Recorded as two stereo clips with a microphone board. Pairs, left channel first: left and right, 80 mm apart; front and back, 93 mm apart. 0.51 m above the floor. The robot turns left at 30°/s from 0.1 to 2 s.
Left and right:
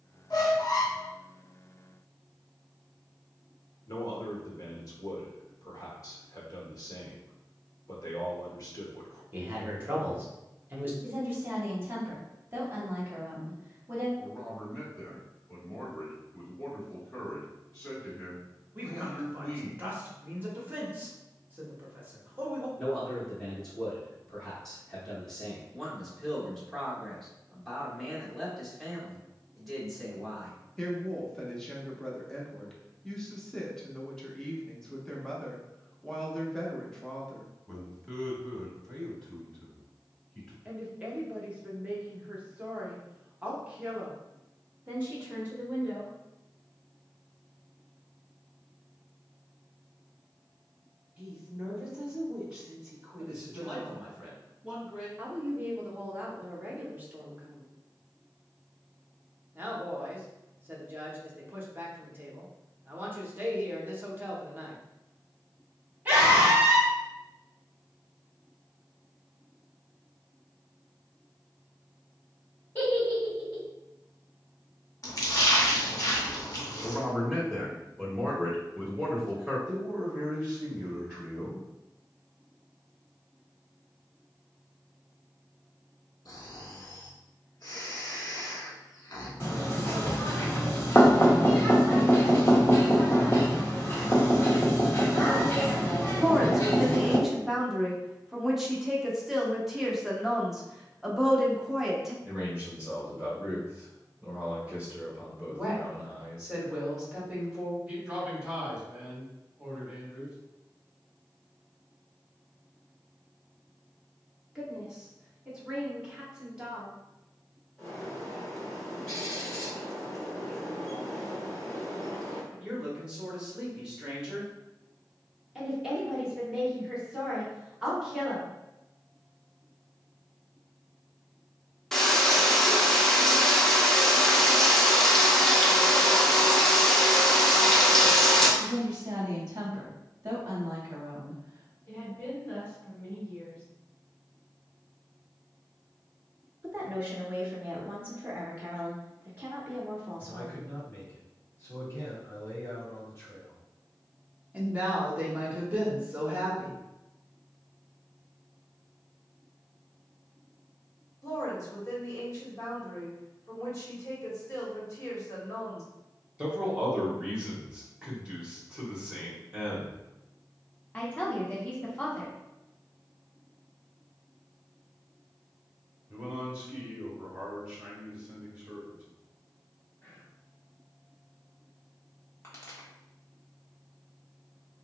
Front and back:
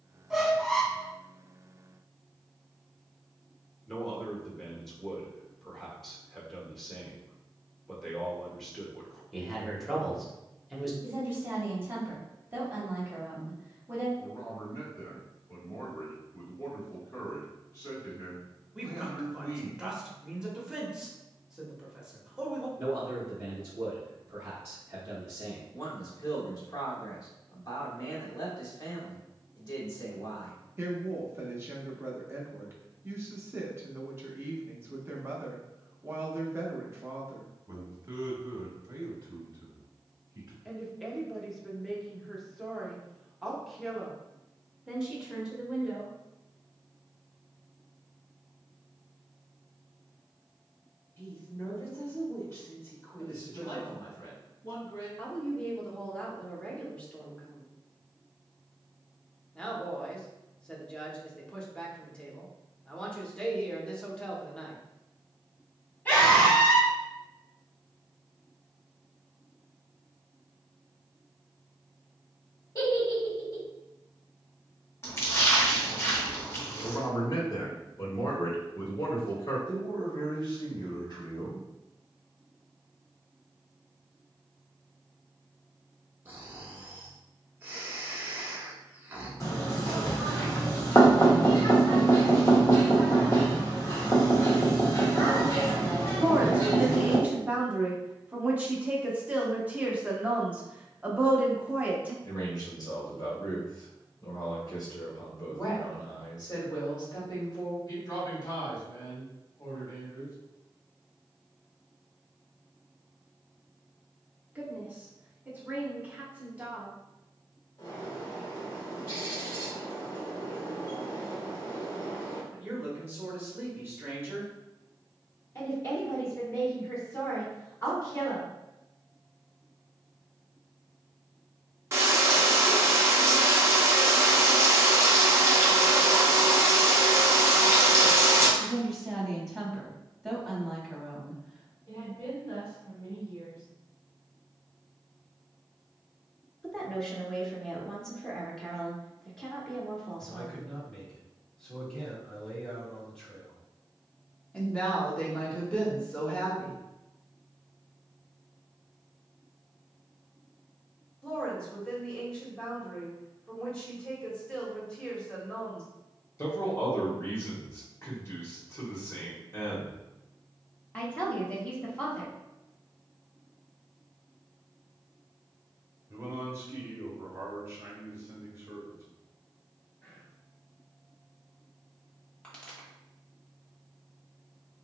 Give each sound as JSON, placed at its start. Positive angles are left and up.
{"t": 0.3, "sound": "a squeak", "azimuth_deg": 95, "distance_m": 0.6}
{"t": 3.9, "sound": "a man speaking", "azimuth_deg": 85, "distance_m": 1.0}
{"t": 9.3, "sound": "a man speaking", "azimuth_deg": -90, "distance_m": 0.8}
{"t": 11.0, "sound": "a woman speaking", "azimuth_deg": -130, "distance_m": 0.9}
{"t": 14.2, "sound": "a man speaking", "azimuth_deg": 30, "distance_m": 1.6}
{"t": 18.8, "sound": "a man speaking", "azimuth_deg": -110, "distance_m": 0.8}
{"t": 22.8, "sound": "a man speaking", "azimuth_deg": 165, "distance_m": 1.0}
{"t": 25.7, "sound": "a man speaking", "azimuth_deg": 5, "distance_m": 1.2}
{"t": 30.8, "sound": "a woman speaking", "azimuth_deg": 165, "distance_m": 0.7}
{"t": 37.7, "sound": "a man speaking", "azimuth_deg": 170, "distance_m": 1.1}
{"t": 40.6, "sound": "a woman speaking", "azimuth_deg": -85, "distance_m": 0.7}
{"t": 44.9, "sound": "a woman speaking", "azimuth_deg": -115, "distance_m": 0.8}
{"t": 51.2, "sound": "a woman speaking", "azimuth_deg": -25, "distance_m": 1.1}
{"t": 53.2, "sound": "a man speaking", "azimuth_deg": -15, "distance_m": 1.9}
{"t": 55.2, "sound": "a woman speaking", "azimuth_deg": -55, "distance_m": 0.7}
{"t": 59.5, "sound": "a man speaking", "azimuth_deg": -65, "distance_m": 0.7}
{"t": 66.0, "sound": "a scream", "azimuth_deg": -45, "distance_m": 1.4}
{"t": 72.8, "sound": "a giggle", "azimuth_deg": 30, "distance_m": 1.9}
{"t": 75.0, "sound": "a splash", "azimuth_deg": 55, "distance_m": 0.7}
{"t": 76.8, "sound": "a man speaking", "azimuth_deg": 10, "distance_m": 1.7}
{"t": 79.7, "sound": "a man speaking", "azimuth_deg": 0, "distance_m": 1.9}
{"t": 86.2, "sound": "snoring", "azimuth_deg": 115, "distance_m": 0.8}
{"t": 89.4, "sound": "knocking", "azimuth_deg": 45, "distance_m": 0.8}
{"t": 96.2, "sound": "a woman speaking", "azimuth_deg": -165, "distance_m": 0.6}
{"t": 102.2, "sound": "a man speaking", "azimuth_deg": -20, "distance_m": 1.8}
{"t": 105.5, "sound": "a woman speaking", "azimuth_deg": -10, "distance_m": 1.7}
{"t": 107.9, "sound": "a man speaking", "azimuth_deg": -15, "distance_m": 1.6}
{"t": 114.5, "sound": "a woman speaking", "azimuth_deg": -150, "distance_m": 1.0}
{"t": 117.8, "sound": "a bird", "azimuth_deg": 10, "distance_m": 1.8}
{"t": 122.5, "sound": "a man speaking", "azimuth_deg": -155, "distance_m": 1.2}
{"t": 125.5, "sound": "a woman speaking", "azimuth_deg": -15, "distance_m": 1.1}
{"t": 131.9, "sound": "frying", "azimuth_deg": 165, "distance_m": 0.6}
{"t": 138.6, "sound": "a woman speaking", "azimuth_deg": -90, "distance_m": 0.8}
{"t": 141.9, "sound": "a woman speaking", "azimuth_deg": 45, "distance_m": 1.6}
{"t": 146.6, "sound": "a woman speaking", "azimuth_deg": -75, "distance_m": 0.7}
{"t": 150.2, "sound": "a man speaking", "azimuth_deg": 75, "distance_m": 1.5}
{"t": 154.5, "sound": "a woman speaking", "azimuth_deg": -60, "distance_m": 0.8}
{"t": 161.2, "sound": "a woman speaking", "azimuth_deg": 75, "distance_m": 1.3}
{"t": 166.4, "sound": "a man speaking", "azimuth_deg": -25, "distance_m": 1.1}
{"t": 170.9, "sound": "a woman speaking", "azimuth_deg": 50, "distance_m": 0.9}
{"t": 176.1, "sound": "a man speaking", "azimuth_deg": -150, "distance_m": 1.1}
{"t": 180.0, "sound": "whispering", "azimuth_deg": 50, "distance_m": 0.9}
{"t": 182.4, "sound": "a pop", "azimuth_deg": 65, "distance_m": 1.0}